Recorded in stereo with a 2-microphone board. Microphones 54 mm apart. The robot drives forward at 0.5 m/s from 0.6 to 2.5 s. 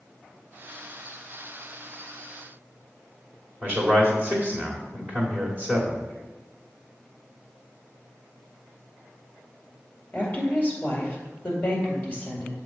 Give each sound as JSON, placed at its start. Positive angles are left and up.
{"t": 3.6, "sound": "a man speaking", "side_deg": -25, "distance_m": 1.7}
{"t": 10.1, "sound": "a woman speaking", "side_deg": 30, "distance_m": 2.5}